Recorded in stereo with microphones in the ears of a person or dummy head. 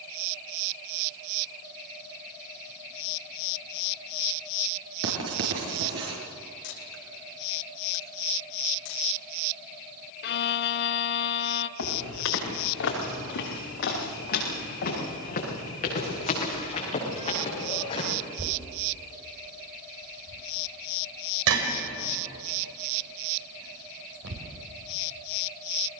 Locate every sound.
5.0 s writing: 75° right (ahead or behind), 6 m
6.6 s a camera shutter: 85° left, 6.5 m
10.2 s a violin: 55° left (ahead or behind), 1.1 m
11.8 s footsteps: 75° left (ahead or behind), 8 m; by 18.1 s 25° left (ahead or behind), 10 m
18.4 s knocking: 80° right, 4.5 m